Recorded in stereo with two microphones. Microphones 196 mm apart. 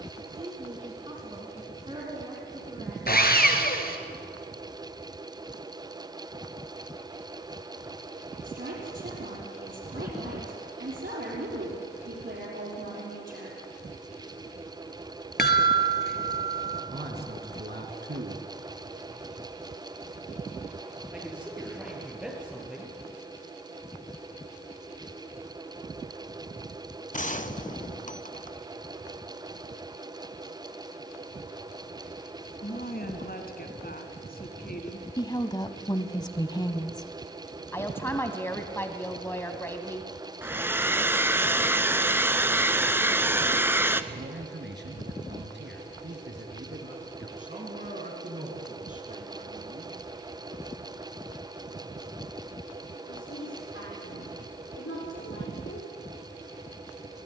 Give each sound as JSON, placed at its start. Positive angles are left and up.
{"t": 0.2, "sound": "a woman speaking", "side_deg": -25, "distance_m": 3.0}
{"t": 3.1, "sound": "sawing", "side_deg": 50, "distance_m": 1.8}
{"t": 8.4, "sound": "a woman speaking", "side_deg": -65, "distance_m": 5.5}
{"t": 15.4, "sound": "a chime", "side_deg": 55, "distance_m": 1.3}
{"t": 16.9, "sound": "a man speaking", "side_deg": -60, "distance_m": 3.0}
{"t": 21.1, "sound": "a man speaking", "side_deg": -5, "distance_m": 5.0}
{"t": 27.1, "sound": "a gunshot", "side_deg": 40, "distance_m": 0.6}
{"t": 32.6, "sound": "a woman speaking", "side_deg": 50, "distance_m": 2.5}
{"t": 35.2, "sound": "a woman speaking", "side_deg": 20, "distance_m": 1.0}
{"t": 37.7, "sound": "a woman speaking", "side_deg": 10, "distance_m": 1.3}
{"t": 40.4, "sound": "a hair dryer", "side_deg": -10, "distance_m": 0.7}
{"t": 44.1, "sound": "a man speaking", "side_deg": -65, "distance_m": 3.0}
{"t": 47.4, "sound": "a man speaking", "side_deg": -40, "distance_m": 3.0}
{"t": 53.1, "sound": "a woman speaking", "side_deg": 80, "distance_m": 8.5}